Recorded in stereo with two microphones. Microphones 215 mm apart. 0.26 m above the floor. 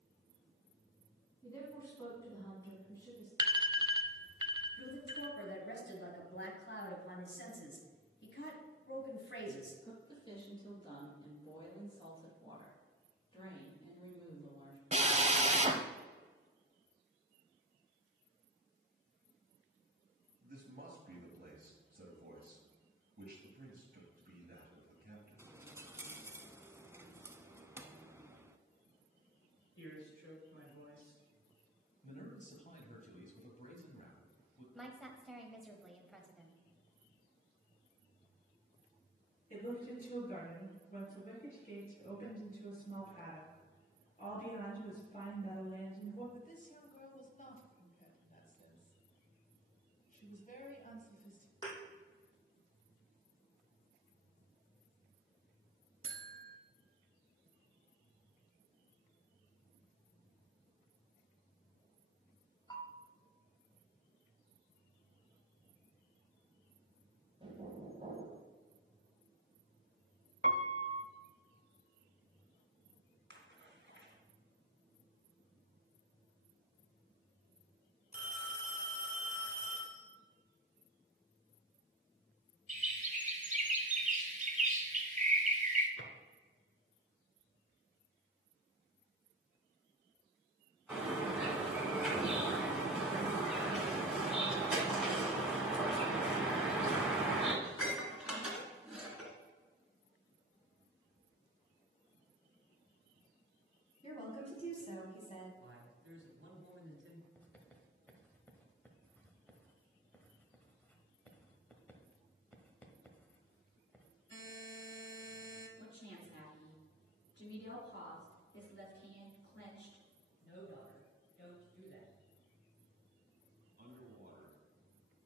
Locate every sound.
1.4 s a woman speaking: 15° left (ahead or behind), 2.5 m
3.4 s an alarm: 20° right (ahead or behind), 0.6 m
4.8 s a woman speaking: 55° left (ahead or behind), 2.0 m
9.8 s a woman speaking: 25° left (ahead or behind), 4 m
14.9 s a drill: 30° right (ahead or behind), 0.8 m
20.4 s a man speaking: 45° right (ahead or behind), 1.6 m
25.4 s a dropped coin: 10° right (ahead or behind), 0.6 m
29.8 s a man speaking: 65° left (ahead or behind), 3 m
32.0 s a man speaking: 35° left (ahead or behind), 1.7 m
34.8 s a woman speaking: centre (ahead or behind), 1.0 m
39.5 s a woman speaking: 40° left (ahead or behind), 4 m
46.3 s a woman speaking: 35° left (ahead or behind), 1.4 m
51.6 s a thud: 20° left (ahead or behind), 3 m
56.0 s a buzzer: 85° right, 1.3 m
62.7 s a bell: 20° left (ahead or behind), 1.3 m
67.4 s knocking: 25° right (ahead or behind), 1.5 m
70.4 s a piano: 30° right (ahead or behind), 0.6 m
73.3 s a splash: 55° right (ahead or behind), 2 m
78.1 s a phone ringing: 5° right (ahead or behind), 3.5 m
82.7 s a bird: 35° right (ahead or behind), 1.0 m
86.0 s a drawer: 70° right (ahead or behind), 1.6 m
90.9 s a bird: centre (ahead or behind), 2 m
97.6 s dishes clattering: 5° right (ahead or behind), 2.5 m
104.0 s a woman speaking: 25° left (ahead or behind), 2.5 m
105.6 s a man speaking: 60° right (ahead or behind), 2.5 m
107.3 s writing: 5° left (ahead or behind), 1.2 m
114.3 s a buzzer: 60° right (ahead or behind), 1.6 m
115.8 s a woman speaking: 55° left (ahead or behind), 3.5 m
120.4 s a woman speaking: 45° left (ahead or behind), 2 m
123.8 s a man speaking: 45° right (ahead or behind), 2.5 m